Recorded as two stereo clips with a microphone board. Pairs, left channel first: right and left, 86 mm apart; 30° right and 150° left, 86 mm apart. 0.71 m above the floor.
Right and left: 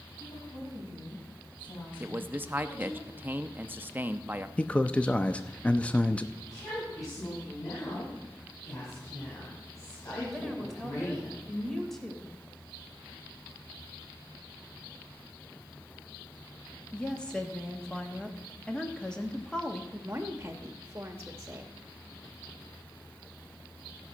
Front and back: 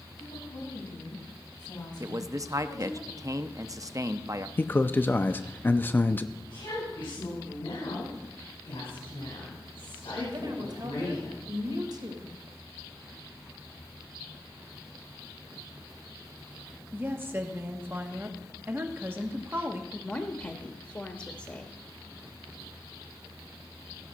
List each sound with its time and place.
0.2 s a woman speaking: 60° right, 4 m
2.0 s a man speaking: 145° left, 0.6 m
4.6 s a man speaking: 40° right, 0.5 m
6.3 s a woman speaking: 40° right, 6 m
10.3 s a woman speaking: 175° right, 2.5 m
16.9 s a woman speaking: 165° right, 1.3 m
19.9 s a woman speaking: 35° left, 1.0 m